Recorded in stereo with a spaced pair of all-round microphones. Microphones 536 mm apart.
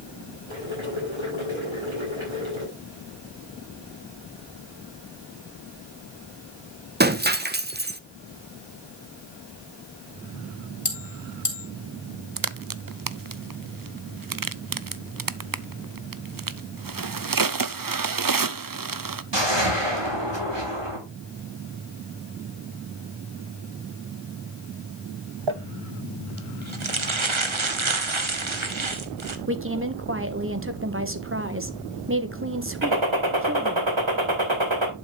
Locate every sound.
0.5 s boiling: 60° right (ahead or behind), 6 m
7.0 s breaking glass: 20° right (ahead or behind), 0.8 m
10.8 s a bell: 70° left (ahead or behind), 4 m
12.4 s a crack: 40° right (ahead or behind), 0.6 m
19.3 s a whoosh: 50° right (ahead or behind), 3.5 m
25.5 s crumpling: 60° right (ahead or behind), 1.1 m
29.5 s a woman speaking: 25° right (ahead or behind), 1.3 m
32.8 s a gunshot: 55° right (ahead or behind), 2.5 m